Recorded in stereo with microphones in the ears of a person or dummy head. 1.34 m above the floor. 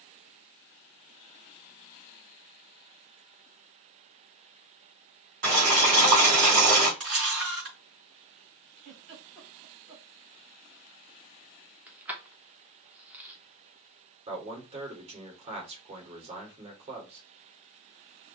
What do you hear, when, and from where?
5.4 s boiling: 40° right (ahead or behind), 3 m
7.0 s a camera shutter: 25° right (ahead or behind), 3.5 m
8.8 s a giggle: 35° right (ahead or behind), 3.5 m
11.9 s keys jangling: 5° right (ahead or behind), 1.0 m
14.3 s a man speaking: 30° right (ahead or behind), 2.5 m